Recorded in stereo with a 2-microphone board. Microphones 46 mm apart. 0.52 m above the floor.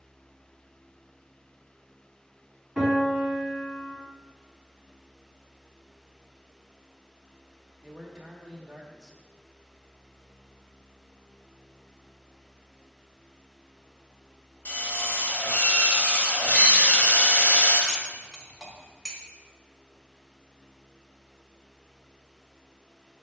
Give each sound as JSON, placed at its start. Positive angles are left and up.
{"t": 2.8, "sound": "a piano", "side_deg": -5, "distance_m": 3.5}
{"t": 7.8, "sound": "a man speaking", "side_deg": 5, "distance_m": 1.8}
{"t": 14.7, "sound": "a drill", "side_deg": 40, "distance_m": 2.5}
{"t": 17.9, "sound": "cutlery clinking", "side_deg": -5, "distance_m": 1.5}